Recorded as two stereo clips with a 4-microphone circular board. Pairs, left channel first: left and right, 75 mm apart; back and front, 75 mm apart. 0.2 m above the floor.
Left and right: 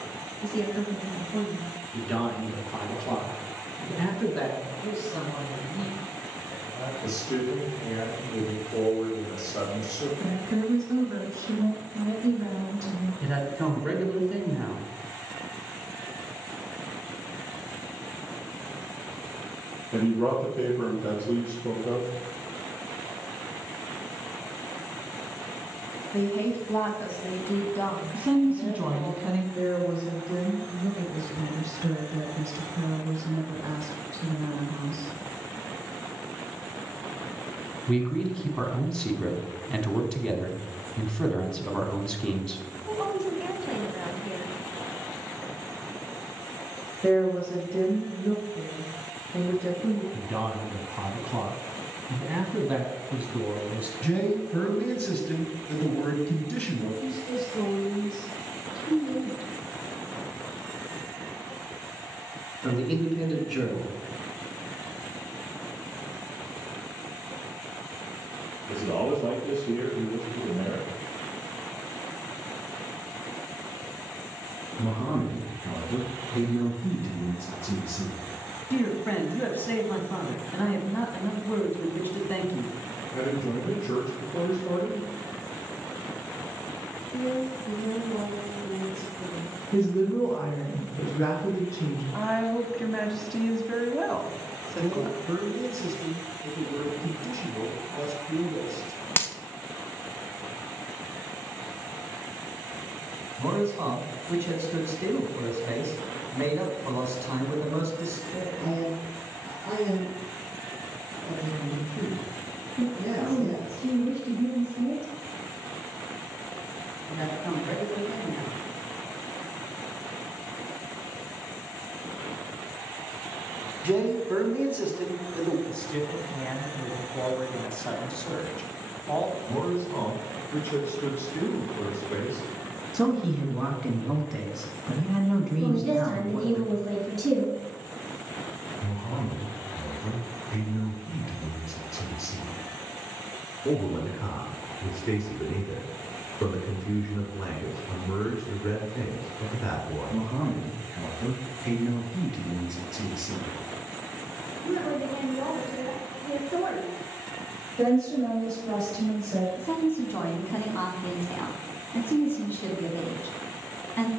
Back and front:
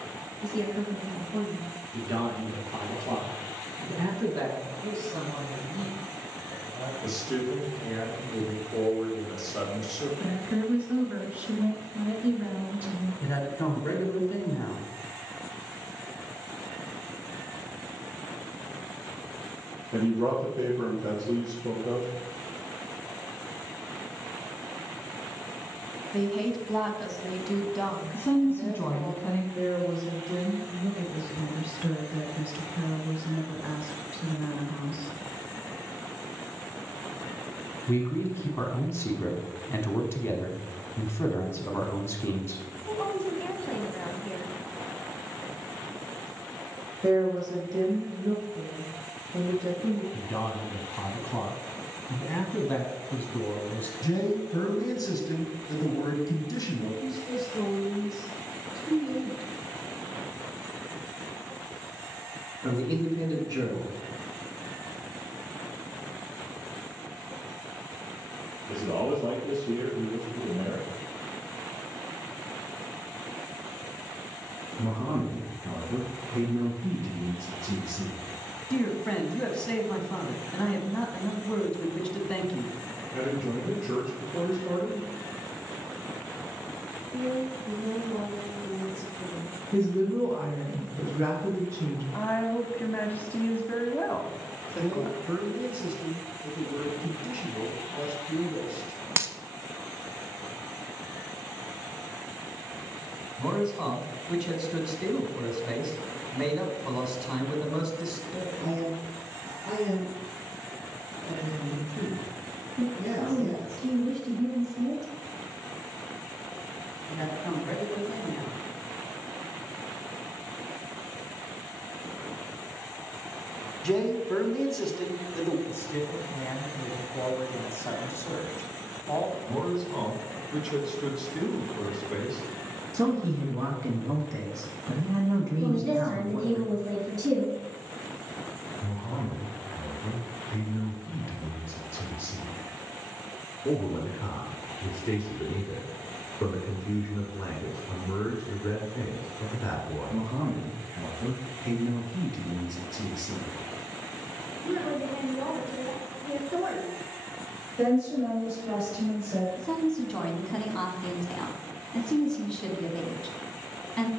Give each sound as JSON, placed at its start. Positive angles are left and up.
{"t": 0.4, "sound": "a woman speaking", "azimuth_deg": 15, "distance_m": 3.0}
{"t": 1.9, "sound": "a man speaking", "azimuth_deg": 15, "distance_m": 2.5}
{"t": 4.8, "sound": "a man speaking", "azimuth_deg": 40, "distance_m": 3.5}
{"t": 7.0, "sound": "a man speaking", "azimuth_deg": 85, "distance_m": 2.5}
{"t": 10.2, "sound": "a woman speaking", "azimuth_deg": -60, "distance_m": 2.5}
{"t": 13.2, "sound": "a woman speaking", "azimuth_deg": -170, "distance_m": 1.1}
{"t": 19.9, "sound": "a man speaking", "azimuth_deg": 25, "distance_m": 4.0}
{"t": 26.1, "sound": "a woman speaking", "azimuth_deg": 90, "distance_m": 1.3}
{"t": 28.1, "sound": "a woman speaking", "azimuth_deg": -145, "distance_m": 1.4}
{"t": 29.6, "sound": "a woman speaking", "azimuth_deg": -20, "distance_m": 2.5}
{"t": 30.9, "sound": "a woman speaking", "azimuth_deg": -60, "distance_m": 1.6}
{"t": 37.9, "sound": "a man speaking", "azimuth_deg": 160, "distance_m": 1.2}
{"t": 42.9, "sound": "a woman speaking", "azimuth_deg": -150, "distance_m": 1.0}
{"t": 47.0, "sound": "a woman speaking", "azimuth_deg": 25, "distance_m": 3.0}
{"t": 50.1, "sound": "a man speaking", "azimuth_deg": -140, "distance_m": 1.5}
{"t": 54.0, "sound": "a man speaking", "azimuth_deg": 155, "distance_m": 2.0}
{"t": 57.0, "sound": "a woman speaking", "azimuth_deg": 85, "distance_m": 3.0}
{"t": 62.6, "sound": "a man speaking", "azimuth_deg": 0, "distance_m": 2.5}
{"t": 68.7, "sound": "a man speaking", "azimuth_deg": 25, "distance_m": 3.0}
{"t": 74.8, "sound": "a man speaking", "azimuth_deg": 30, "distance_m": 3.5}
{"t": 78.7, "sound": "a man speaking", "azimuth_deg": 120, "distance_m": 1.3}
{"t": 83.1, "sound": "a man speaking", "azimuth_deg": 65, "distance_m": 3.5}
{"t": 87.1, "sound": "a woman speaking", "azimuth_deg": 60, "distance_m": 3.5}
{"t": 89.7, "sound": "a woman speaking", "azimuth_deg": 45, "distance_m": 3.0}
{"t": 92.1, "sound": "a woman speaking", "azimuth_deg": 170, "distance_m": 1.0}
{"t": 94.8, "sound": "a man speaking", "azimuth_deg": -65, "distance_m": 1.8}
{"t": 99.2, "sound": "a dropped coin", "azimuth_deg": 40, "distance_m": 0.6}
{"t": 103.4, "sound": "a man speaking", "azimuth_deg": -70, "distance_m": 1.5}
{"t": 108.6, "sound": "a man speaking", "azimuth_deg": -50, "distance_m": 4.0}
{"t": 112.8, "sound": "a woman speaking", "azimuth_deg": -25, "distance_m": 3.0}
{"t": 117.1, "sound": "a woman speaking", "azimuth_deg": 120, "distance_m": 1.9}
{"t": 123.8, "sound": "a man speaking", "azimuth_deg": -105, "distance_m": 1.2}
{"t": 125.7, "sound": "a man speaking", "azimuth_deg": 155, "distance_m": 1.1}
{"t": 129.4, "sound": "a man speaking", "azimuth_deg": 75, "distance_m": 1.8}
{"t": 132.9, "sound": "a man speaking", "azimuth_deg": -5, "distance_m": 1.9}
{"t": 135.6, "sound": "a woman speaking", "azimuth_deg": 0, "distance_m": 3.0}
{"t": 138.8, "sound": "a man speaking", "azimuth_deg": 125, "distance_m": 2.0}
{"t": 143.7, "sound": "a man speaking", "azimuth_deg": 130, "distance_m": 2.0}
{"t": 150.1, "sound": "a man speaking", "azimuth_deg": -10, "distance_m": 3.0}
{"t": 154.6, "sound": "a woman speaking", "azimuth_deg": 60, "distance_m": 3.5}
{"t": 157.8, "sound": "a woman speaking", "azimuth_deg": -50, "distance_m": 2.5}
{"t": 159.6, "sound": "a woman speaking", "azimuth_deg": 110, "distance_m": 1.4}